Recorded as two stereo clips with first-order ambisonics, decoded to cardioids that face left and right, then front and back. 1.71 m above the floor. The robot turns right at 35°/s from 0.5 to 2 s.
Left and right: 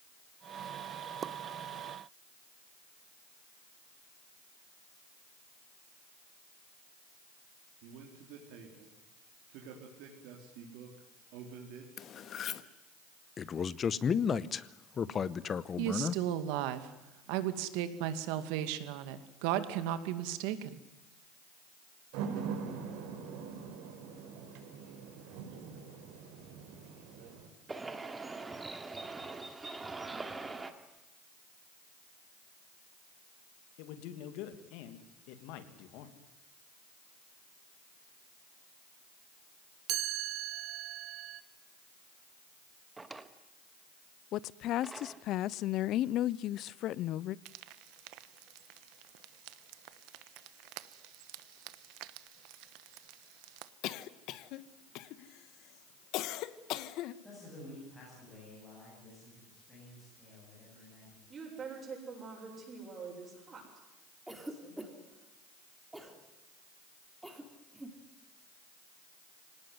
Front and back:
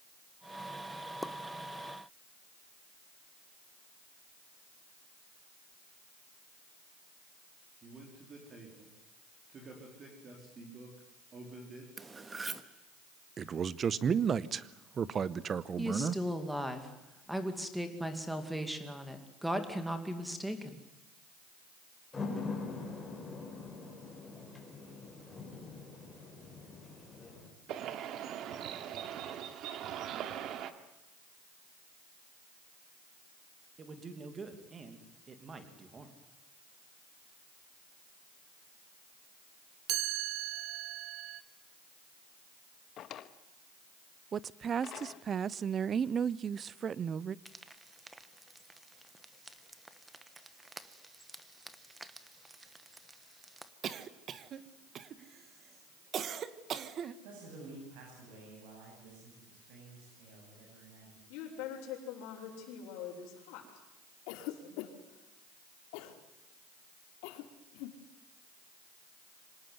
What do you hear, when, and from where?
1.2 s a pop: 80° right, 0.8 m; by 1.3 s 75° right, 0.8 m
7.8 s a man speaking: 115° right, 4.5 m
12.0 s cutlery clinking: 115° left, 1.1 m
13.4 s a man speaking: 135° left, 0.7 m
15.8 s a woman speaking: 90° right, 2.5 m
22.1 s a door slam: 80° right, 5 m
27.7 s a bird: 165° right, 1.6 m
33.8 s a man speaking: 110° left, 3 m
39.9 s a chime: 135° right, 0.9 m
43.0 s a drawer: 15° right, 1.1 m
44.3 s a woman speaking: 120° left, 0.5 m
47.5 s frying: 100° right, 1.1 m
53.8 s a cough: 125° left, 1.4 m
57.2 s a man speaking: 170° left, 9.5 m
61.3 s a woman speaking: 25° right, 6 m
64.3 s a cough: 5° right, 3.5 m